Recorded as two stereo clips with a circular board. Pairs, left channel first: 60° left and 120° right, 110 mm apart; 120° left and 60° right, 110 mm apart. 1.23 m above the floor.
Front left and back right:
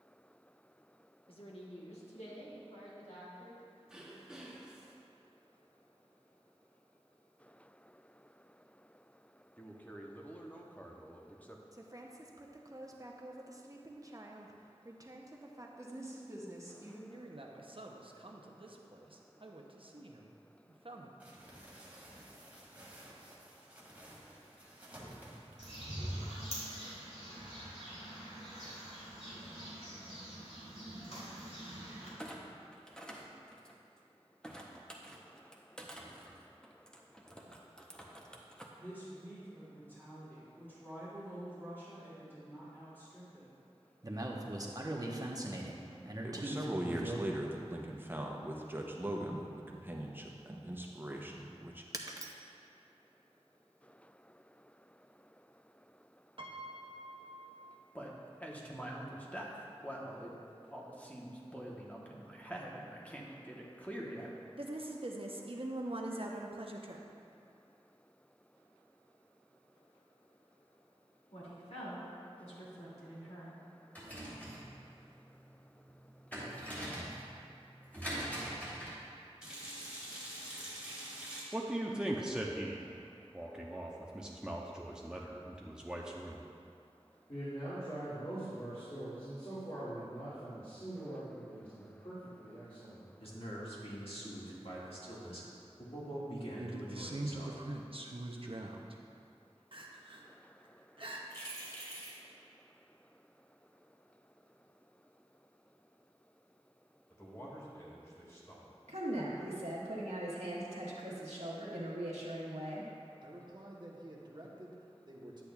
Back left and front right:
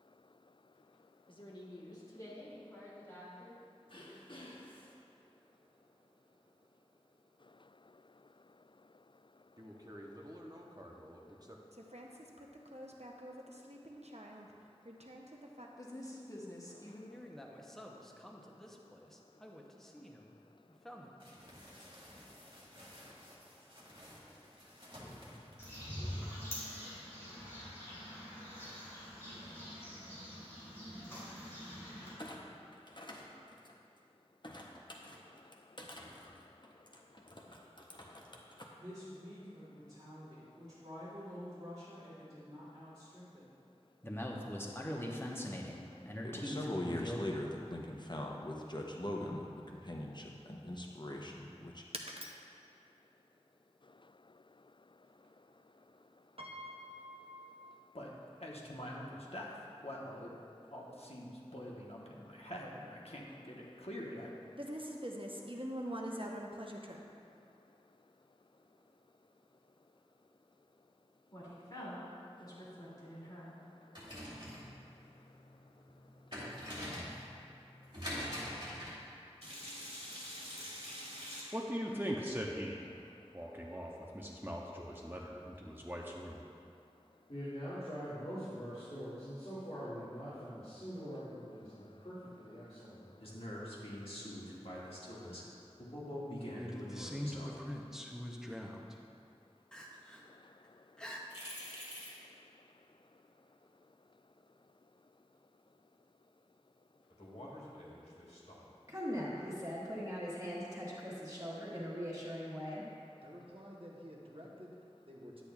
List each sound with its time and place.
1.3 s a woman speaking: 85° left, 1.0 m; by 3.6 s 50° left, 2.5 m
3.9 s throat clearing: 155° left, 0.9 m
9.6 s a man speaking: 15° right, 0.8 m
11.7 s a woman speaking: 65° right, 0.7 m
15.8 s a woman speaking: straight behind, 1.1 m
17.1 s a man speaking: 155° right, 0.7 m
21.2 s crumpling: 50° right, 1.5 m
25.6 s a bird: 55° left, 3 m
32.2 s a clunk: 140° left, 0.7 m
38.8 s a woman speaking: 10° right, 3 m
44.0 s a man speaking: 175° right, 0.9 m
46.2 s a man speaking: 170° left, 0.7 m
51.9 s breaking glass: 65° right, 0.6 m
56.4 s a piano: 85° right, 0.6 m
58.0 s a man speaking: 135° left, 1.0 m
64.6 s a woman speaking: 95° right, 0.8 m
71.3 s a woman speaking: 65° left, 2.5 m
74.0 s a rattle: 15° right, 3 m
79.4 s a running tap: 40° right, 2 m
81.5 s a man speaking: 50° right, 0.5 m
87.3 s a man speaking: 90° left, 2.5 m
93.2 s a man speaking: 90° left, 1.8 m
96.6 s a man speaking: 145° right, 0.6 m
99.7 s crying: 160° right, 0.7 m
101.3 s keys jangling: 120° left, 2 m
107.1 s a man speaking: 120° left, 1.9 m
108.9 s a woman speaking: 125° right, 1.2 m
113.2 s a man speaking: 80° right, 1.0 m